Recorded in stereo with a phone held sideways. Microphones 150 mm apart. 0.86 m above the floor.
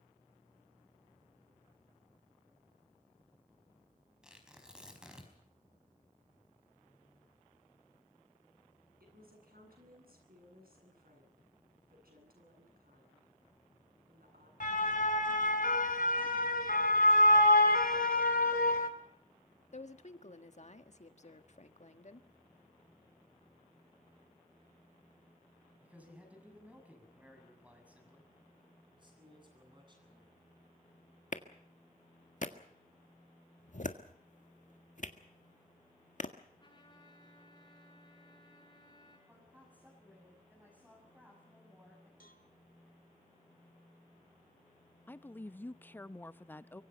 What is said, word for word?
It was a countenance fearless and frank, but gentle and kind. In the eye. There was a twinkle in his eye as he observed Frank Langdon. Because he had to do the milking, Mary replied simply. Schools were much better. Our paths separated, and I saw Kraft no more. I believe you care more for that oak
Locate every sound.
4.2 s tearing paper: 5° right (ahead or behind), 5 m
9.0 s a woman speaking: 85° right, 9 m
14.6 s a siren: 65° left (ahead or behind), 4 m; by 18.9 s 75° left (ahead or behind), 2.5 m
19.7 s a woman speaking: 50° left (ahead or behind), 1.6 m
25.8 s a man speaking: 10° right (ahead or behind), 7 m
29.0 s a man speaking: 30° right (ahead or behind), 9 m
31.3 s a clap: 55° left (ahead or behind), 1.6 m
36.6 s a trumpet: 30° left (ahead or behind), 6 m
39.3 s a woman speaking: 10° right (ahead or behind), 7.5 m
42.2 s a cowbell: 75° left (ahead or behind), 2 m
45.1 s a woman speaking: 15° left (ahead or behind), 0.7 m